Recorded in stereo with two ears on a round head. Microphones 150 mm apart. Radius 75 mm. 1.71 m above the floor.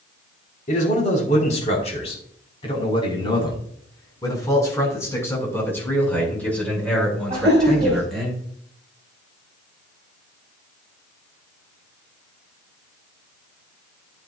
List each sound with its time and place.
0.7 s a man speaking: 50° left (ahead or behind), 4.5 m; by 8.3 s centre (ahead or behind), 7 m
7.3 s laughter: 45° right (ahead or behind), 3 m